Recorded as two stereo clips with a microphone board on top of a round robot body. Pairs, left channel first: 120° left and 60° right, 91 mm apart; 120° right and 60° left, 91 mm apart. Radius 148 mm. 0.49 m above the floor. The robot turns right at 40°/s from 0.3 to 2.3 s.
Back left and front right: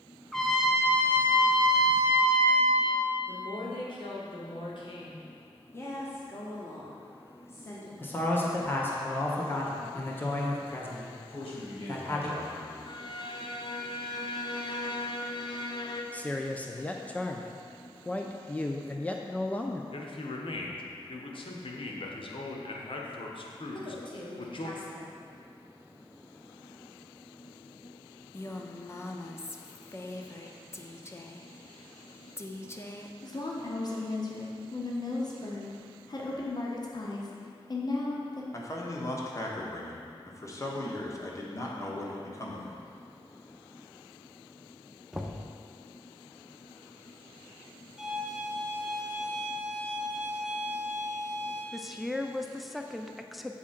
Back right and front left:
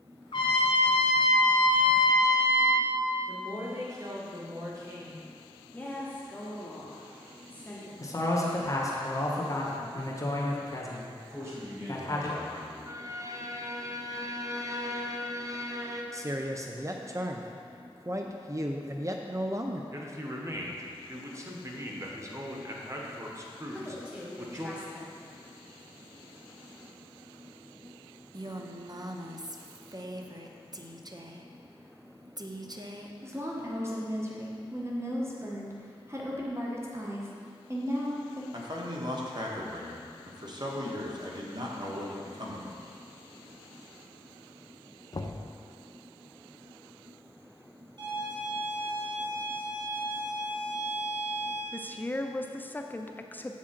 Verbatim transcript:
The more they killed, the more came. Yes, go along. Send the sorrows of the past were all forgotten in the joy of the present. That happy. Serious and yet charming. Quite you and yet no longer. And if he remained, it would simply mean that his own and Hagthorpe's crews would join. Your mama's favorite D J. D J. His long hours of misery when the mills burned had opened Margaret's eyes, and now the... I finally lost track of her, and for several years I did not know what would become of her. This year was the second exhibition.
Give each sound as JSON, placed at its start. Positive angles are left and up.
{"t": 0.3, "sound": "a trumpet", "azimuth_deg": -155, "distance_m": 0.7}
{"t": 3.3, "sound": "a woman speaking", "azimuth_deg": 110, "distance_m": 2.5}
{"t": 5.7, "sound": "a woman speaking", "azimuth_deg": 175, "distance_m": 1.4}
{"t": 8.0, "sound": "a man speaking", "azimuth_deg": -175, "distance_m": 1.7}
{"t": 11.3, "sound": "a man speaking", "azimuth_deg": 120, "distance_m": 3.5}
{"t": 12.9, "sound": "a violin", "azimuth_deg": 105, "distance_m": 0.9}
{"t": 16.1, "sound": "a man speaking", "azimuth_deg": 60, "distance_m": 0.7}
{"t": 19.9, "sound": "a man speaking", "azimuth_deg": 115, "distance_m": 1.5}
{"t": 23.7, "sound": "a woman speaking", "azimuth_deg": 135, "distance_m": 2.5}
{"t": 28.3, "sound": "a woman speaking", "azimuth_deg": 70, "distance_m": 0.9}
{"t": 33.2, "sound": "a woman speaking", "azimuth_deg": 110, "distance_m": 1.5}
{"t": 38.5, "sound": "a man speaking", "azimuth_deg": 75, "distance_m": 1.7}
{"t": 45.1, "sound": "knocking", "azimuth_deg": -145, "distance_m": 0.8}
{"t": 48.0, "sound": "a violin", "azimuth_deg": 35, "distance_m": 3.5}
{"t": 51.7, "sound": "a woman speaking", "azimuth_deg": -145, "distance_m": 0.7}